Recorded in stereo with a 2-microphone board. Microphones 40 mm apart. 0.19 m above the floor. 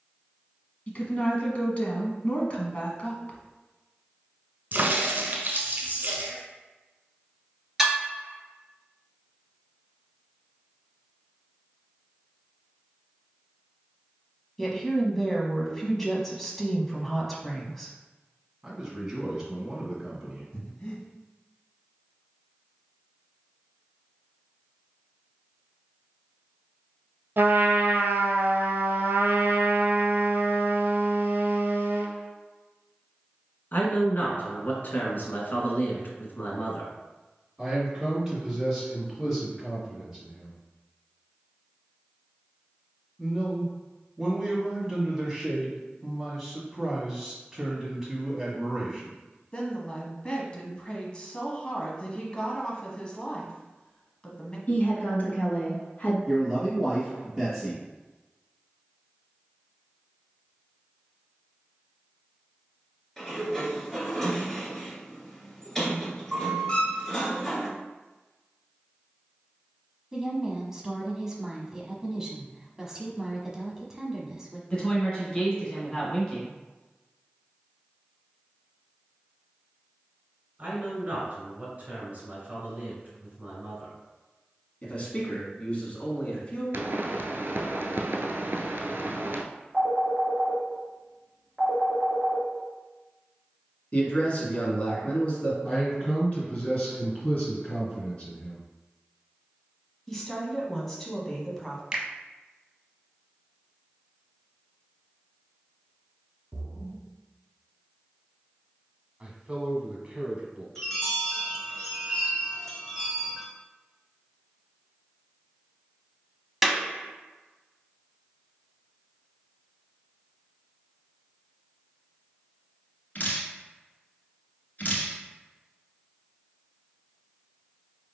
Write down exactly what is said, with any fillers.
He could neither go down nor come back up. Yet here and there were a few jets of steam from hot springs. I was rejoiced when one of the company I know not on what terms my father lived with my mother. I have come to possess implicit confidence in him. No. When we arrived under their shade, my surprise turned into admiration. Then the lad begged and prayed so hard that he got off with his life. But the man He had gone to Calais, had Your loving wife, Betsy. The young man stored in his mind the admonition, whilst he admired the delicate tenderness with The toy merchant gazed at him without winking. I know not on what terms my father lived with my mother. If a speaker uses only a few The address of young Lackman was the I have come to possess implicit confidence in him. He started at once to obey the prophet. I fell over the carriage block.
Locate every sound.
0.9 s a woman speaking: 35° left (ahead or behind), 1.2 m
4.7 s a crack: 50° right (ahead or behind), 1.1 m
7.8 s dishes clattering: 15° right (ahead or behind), 2 m
14.6 s a woman speaking: 5° left (ahead or behind), 1.1 m
18.6 s a man speaking: 10° right (ahead or behind), 1.5 m
20.5 s breathing: 25° left (ahead or behind), 1.4 m
27.4 s a trumpet: 60° right (ahead or behind), 0.8 m
33.7 s a man speaking: 55° left (ahead or behind), 1.5 m
37.6 s a man speaking: 10° right (ahead or behind), 2 m
43.2 s a man speaking: 5° right (ahead or behind), 1.5 m
49.5 s a woman speaking: 25° left (ahead or behind), 1.1 m
54.7 s a woman speaking: 45° left (ahead or behind), 1.7 m
56.3 s a man speaking: 5° right (ahead or behind), 1.7 m
63.2 s a sliding door: 5° left (ahead or behind), 2 m
66.7 s a violin: 25° left (ahead or behind), 0.6 m
70.1 s a woman speaking: 15° right (ahead or behind), 1.0 m
74.7 s a woman speaking: 25° left (ahead or behind), 2 m
80.6 s a man speaking: 40° right (ahead or behind), 2 m
84.8 s a man speaking: 30° left (ahead or behind), 1.5 m
86.7 s a pop: 70° right (ahead or behind), 0.6 m
89.7 s a phone ringing: 15° right (ahead or behind), 1.6 m
93.9 s a man speaking: 30° left (ahead or behind), 1.6 m
95.6 s a man speaking: 30° left (ahead or behind), 2.0 m
100.1 s a woman speaking: 5° left (ahead or behind), 1.3 m
101.9 s a finger snap: 20° right (ahead or behind), 0.8 m
106.5 s a splash: 40° right (ahead or behind), 1.2 m
109.2 s a man speaking: 25° right (ahead or behind), 1.2 m
110.8 s a chime: 5° left (ahead or behind), 2 m
116.6 s a clap: centre (ahead or behind), 0.8 m
123.2 s dripping: 45° left (ahead or behind), 1.4 m